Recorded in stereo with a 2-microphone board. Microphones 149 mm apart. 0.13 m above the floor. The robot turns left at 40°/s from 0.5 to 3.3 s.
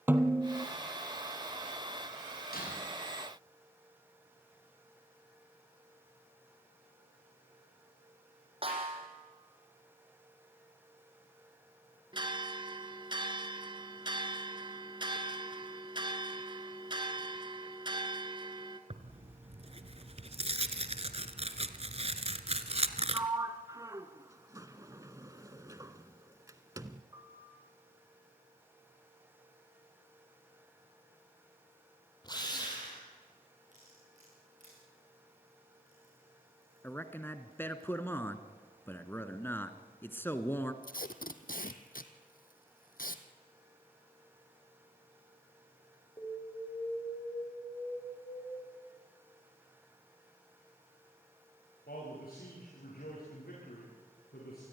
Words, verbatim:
I reckon I'd better put them on, but I'd rather not. It's so warm. While the besieged rejoiced in victory, the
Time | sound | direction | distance
0.1 | a snare drum | 15° right (ahead or behind) | 1.2 m
2.5 | breaking glass | 85° left | 10 m
8.6 | a snare drum | 40° right (ahead or behind) | 5 m
12.1 | a bell | 30° right (ahead or behind) | 1.7 m
18.9 | tearing paper | 45° right (ahead or behind) | 1.3 m
23.1 | a sliding door | 20° right (ahead or behind) | 1.0 m
27.1 | a piano | 20° right (ahead or behind) | 7 m
32.2 | a drill | 25° left (ahead or behind) | 4.5 m
33.7 | cutlery clinking | 60° right (ahead or behind) | 9.5 m
36.8 | a man speaking | 15° left (ahead or behind) | 1.5 m
40.8 | tape being pulled | 70° left (ahead or behind) | 1.3 m
46.2 | an alarm | 25° left (ahead or behind) | 8 m
51.9 | a man speaking | 85° left | 10 m